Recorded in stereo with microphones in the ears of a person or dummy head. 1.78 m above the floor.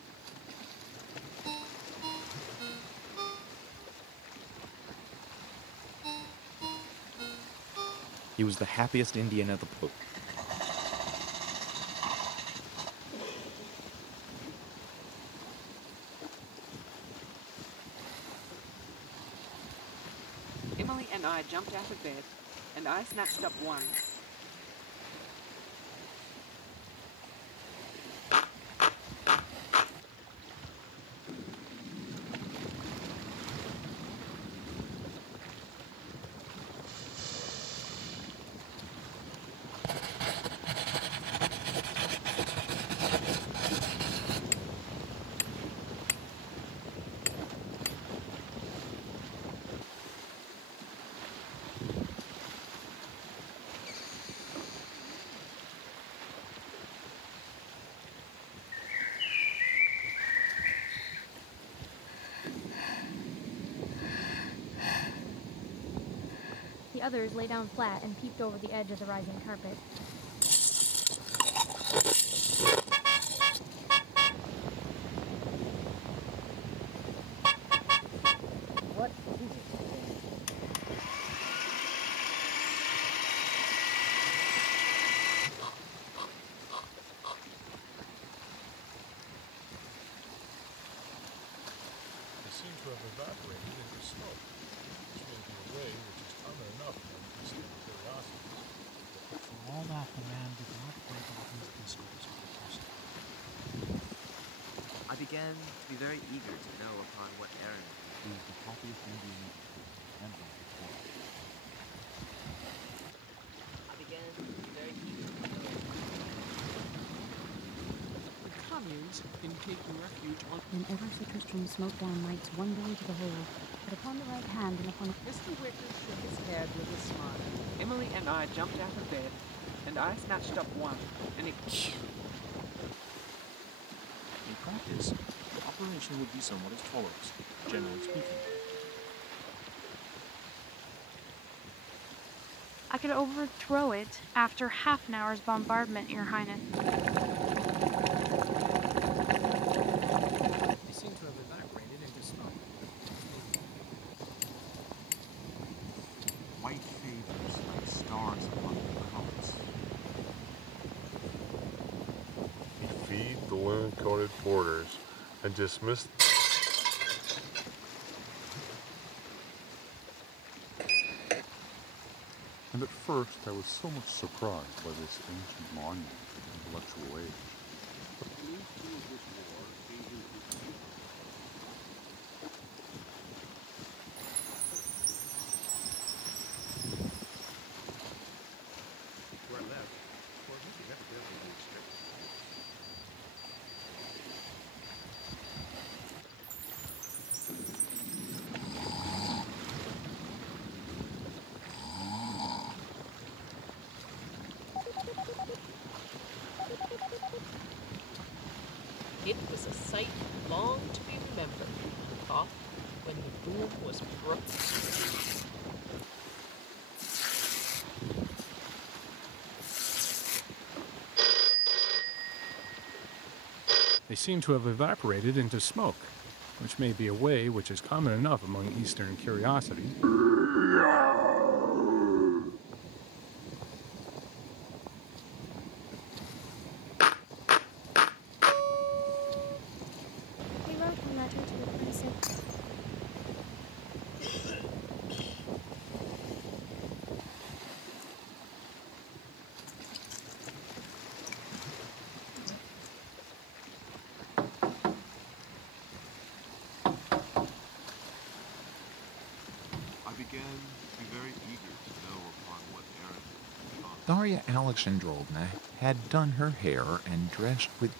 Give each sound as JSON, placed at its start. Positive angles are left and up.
{"t": 1.4, "sound": "a ringtone", "side_deg": -25}
{"t": 8.4, "sound": "a man speaking", "side_deg": -35}
{"t": 10.0, "sound": "a drill", "side_deg": -30}
{"t": 13.0, "sound": "a cough", "side_deg": 30}
{"t": 20.8, "sound": "a woman speaking", "side_deg": -35}
{"t": 23.1, "sound": "a bicycle bell", "side_deg": 15}
{"t": 28.3, "sound": "a clap", "side_deg": 45}
{"t": 36.8, "sound": "an explosion", "side_deg": -65}
{"t": 39.8, "sound": "writing", "side_deg": -60}
{"t": 44.5, "sound": "hammering", "side_deg": 15}
{"t": 53.9, "sound": "a cupboard door", "side_deg": 45}
{"t": 58.7, "sound": "a bird", "side_deg": 40}
{"t": 62.1, "sound": "breathing", "side_deg": 55}
{"t": 66.9, "sound": "a woman speaking", "side_deg": 20}
{"t": 70.4, "sound": "chewing", "side_deg": 5}
{"t": 72.6, "sound": "a car horn", "side_deg": -20}
{"t": 78.9, "sound": "a man speaking", "side_deg": -25}
{"t": 80.5, "sound": "a blender", "side_deg": 50}
{"t": 85.6, "sound": "a clap", "side_deg": 30}
{"t": 92.4, "sound": "a man speaking", "side_deg": -40}
{"t": 99.3, "sound": "a man speaking", "side_deg": 0}
{"t": 105.1, "sound": "a man speaking", "side_deg": 75}
{"t": 108.2, "sound": "a man speaking", "side_deg": 10}
{"t": 113.9, "sound": "a man speaking", "side_deg": -50}
{"t": 118.4, "sound": "a man speaking", "side_deg": -50}
{"t": 120.7, "sound": "a woman speaking", "side_deg": 15}
{"t": 125.2, "sound": "a woman speaking", "side_deg": 25}
{"t": 127.8, "sound": "a woman speaking", "side_deg": -25}
{"t": 131.7, "sound": "whispering", "side_deg": -5}
{"t": 134.4, "sound": "a man speaking", "side_deg": -85}
{"t": 137.7, "sound": "a doorbell", "side_deg": -70}
{"t": 142.9, "sound": "a woman speaking", "side_deg": 5}
{"t": 146.7, "sound": "boiling", "side_deg": -30}
{"t": 150.9, "sound": "a man speaking", "side_deg": 60}
{"t": 153.5, "sound": "hammering", "side_deg": 60}
{"t": 156.6, "sound": "a man speaking", "side_deg": 15}
{"t": 162.8, "sound": "a man speaking", "side_deg": -20}
{"t": 166.2, "sound": "breaking glass", "side_deg": -65}
{"t": 170.8, "sound": "a sliding door", "side_deg": -50}
{"t": 172.7, "sound": "a man speaking", "side_deg": 15}
{"t": 178.4, "sound": "a man speaking", "side_deg": 40}
{"t": 180.5, "sound": "cutlery clinking", "side_deg": -20}
{"t": 184.2, "sound": "a chime", "side_deg": -55}
{"t": 189.5, "sound": "a man speaking", "side_deg": 65}
{"t": 191.9, "sound": "an alarm clock", "side_deg": 45}
{"t": 196.4, "sound": "a chime", "side_deg": -10}
{"t": 198.6, "sound": "snoring", "side_deg": 30}
{"t": 204.8, "sound": "a phone ringing", "side_deg": 30}
{"t": 209.2, "sound": "a woman speaking", "side_deg": 40}
{"t": 214.5, "sound": "tearing paper", "side_deg": 65}
{"t": 221.2, "sound": "a phone ringing", "side_deg": -55}
{"t": 224.1, "sound": "a man speaking", "side_deg": -35}
{"t": 230.0, "sound": "a scream", "side_deg": -80}
{"t": 237.0, "sound": "a clap", "side_deg": 40}
{"t": 238.5, "sound": "a guitar", "side_deg": -40}
{"t": 240.7, "sound": "a woman speaking", "side_deg": 55}
{"t": 242.2, "sound": "breaking glass", "side_deg": 65}
{"t": 244.2, "sound": "a cough", "side_deg": 45}
{"t": 249.6, "sound": "chewing", "side_deg": 70}
{"t": 254.4, "sound": "knocking", "side_deg": -20}
{"t": 260.1, "sound": "a man speaking", "side_deg": -10}
{"t": 264.1, "sound": "a man speaking", "side_deg": -45}